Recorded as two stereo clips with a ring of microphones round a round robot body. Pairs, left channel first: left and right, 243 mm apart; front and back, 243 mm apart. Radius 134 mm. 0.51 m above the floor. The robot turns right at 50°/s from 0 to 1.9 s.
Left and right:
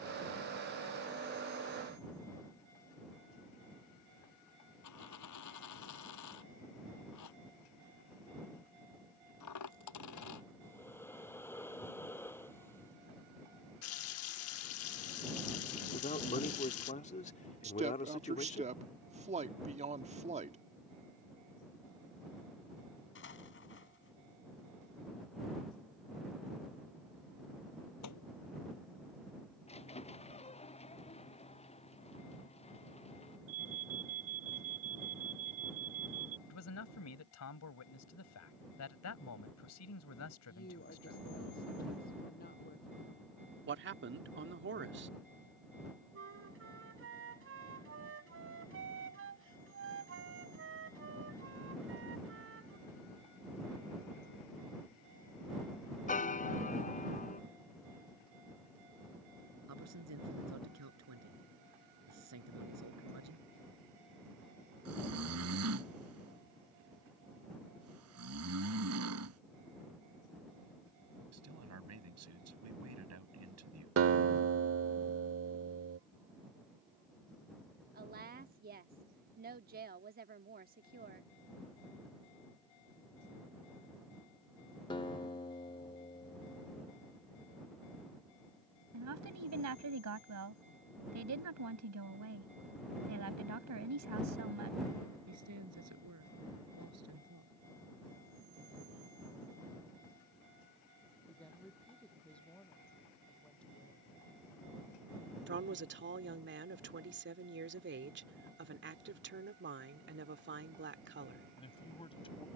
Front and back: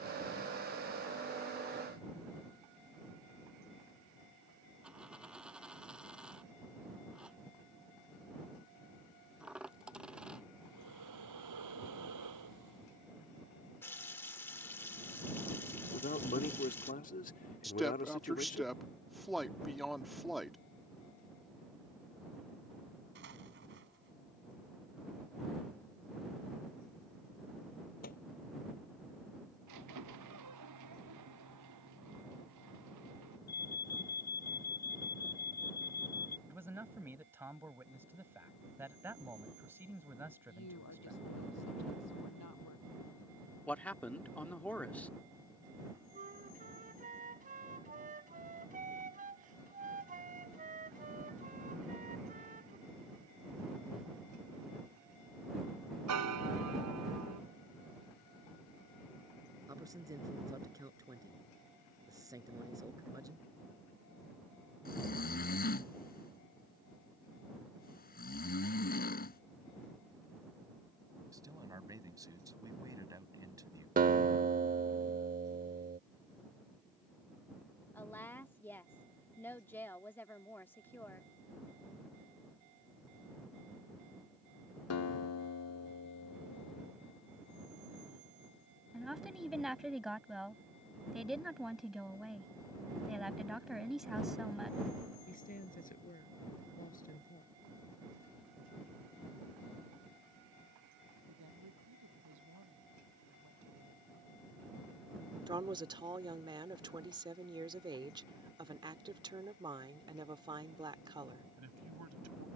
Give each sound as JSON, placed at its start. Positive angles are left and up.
{"t": 4.8, "sound": "a dropped coin", "azimuth_deg": 95}
{"t": 10.6, "sound": "breathing", "azimuth_deg": 170}
{"t": 13.8, "sound": "a running tap", "azimuth_deg": 80}
{"t": 15.9, "sound": "a man speaking", "azimuth_deg": 40}
{"t": 17.6, "sound": "a woman speaking", "azimuth_deg": -90}
{"t": 23.1, "sound": "an explosion", "azimuth_deg": 130}
{"t": 28.0, "sound": "a microwave", "azimuth_deg": 60}
{"t": 29.7, "sound": "a squeak", "azimuth_deg": 155}
{"t": 33.5, "sound": "an alarm", "azimuth_deg": -50}
{"t": 36.5, "sound": "a man speaking", "azimuth_deg": 100}
{"t": 40.5, "sound": "a woman speaking", "azimuth_deg": 30}
{"t": 43.7, "sound": "a man speaking", "azimuth_deg": -85}
{"t": 46.1, "sound": "a flute", "azimuth_deg": -125}
{"t": 56.1, "sound": "a piano", "azimuth_deg": 150}
{"t": 59.7, "sound": "a man speaking", "azimuth_deg": -105}
{"t": 64.8, "sound": "snoring", "azimuth_deg": -55}
{"t": 71.3, "sound": "a man speaking", "azimuth_deg": -105}
{"t": 74.0, "sound": "a guitar", "azimuth_deg": -125}
{"t": 77.9, "sound": "a woman speaking", "azimuth_deg": -75}
{"t": 84.9, "sound": "a guitar", "azimuth_deg": 20}
{"t": 88.9, "sound": "a woman speaking", "azimuth_deg": -90}
{"t": 95.3, "sound": "a woman speaking", "azimuth_deg": -55}
{"t": 101.3, "sound": "a woman speaking", "azimuth_deg": 175}
{"t": 105.5, "sound": "a woman speaking", "azimuth_deg": -115}
{"t": 111.6, "sound": "a man speaking", "azimuth_deg": 160}